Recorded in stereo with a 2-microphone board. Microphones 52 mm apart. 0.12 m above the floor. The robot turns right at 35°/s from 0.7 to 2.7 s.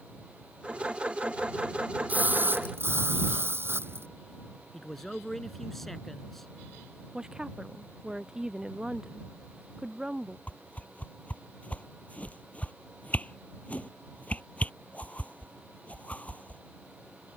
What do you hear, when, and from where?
2.1 s a splash: 30° right (ahead or behind); by 4.1 s 50° right (ahead or behind)
4.7 s a man speaking: 5° left (ahead or behind)
7.1 s a woman speaking: 15° right (ahead or behind)
10.5 s a whoosh: 30° left (ahead or behind)